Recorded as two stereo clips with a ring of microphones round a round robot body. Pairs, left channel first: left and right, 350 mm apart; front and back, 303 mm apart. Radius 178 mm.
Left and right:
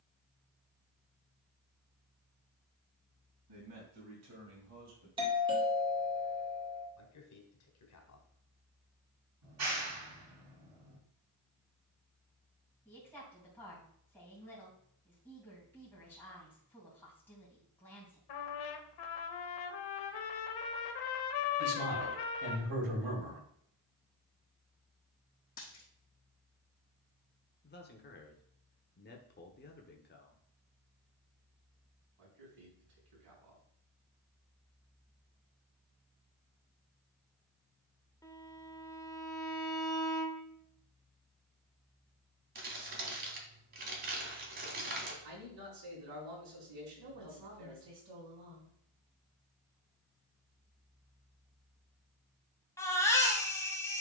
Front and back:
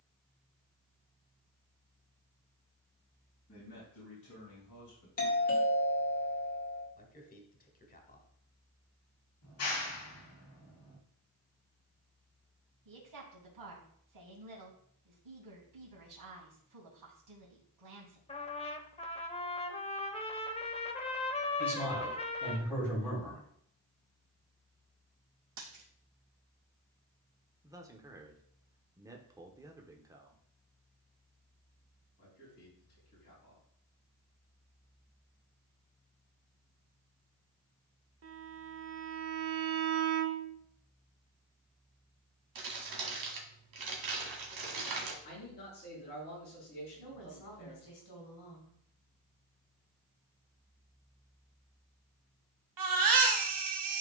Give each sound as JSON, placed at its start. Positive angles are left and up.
{"t": 3.5, "sound": "a man speaking", "azimuth_deg": -65, "distance_m": 3.0}
{"t": 5.2, "sound": "a doorbell", "azimuth_deg": -30, "distance_m": 1.9}
{"t": 7.0, "sound": "a man speaking", "azimuth_deg": 60, "distance_m": 1.6}
{"t": 9.4, "sound": "a clap", "azimuth_deg": -45, "distance_m": 4.0}
{"t": 12.8, "sound": "a woman speaking", "azimuth_deg": 175, "distance_m": 3.5}
{"t": 18.3, "sound": "a trumpet", "azimuth_deg": 70, "distance_m": 0.9}
{"t": 21.6, "sound": "a man speaking", "azimuth_deg": -85, "distance_m": 3.0}
{"t": 25.6, "sound": "a dropped coin", "azimuth_deg": 155, "distance_m": 3.0}
{"t": 27.6, "sound": "a man speaking", "azimuth_deg": 110, "distance_m": 0.9}
{"t": 32.2, "sound": "a man speaking", "azimuth_deg": -65, "distance_m": 4.0}
{"t": 38.2, "sound": "a violin", "azimuth_deg": 165, "distance_m": 1.0}
{"t": 42.5, "sound": "crumpling", "azimuth_deg": -155, "distance_m": 1.9}
{"t": 45.2, "sound": "a man speaking", "azimuth_deg": -65, "distance_m": 4.0}
{"t": 47.0, "sound": "a woman speaking", "azimuth_deg": -35, "distance_m": 4.0}
{"t": 52.8, "sound": "a baby crying", "azimuth_deg": 170, "distance_m": 1.5}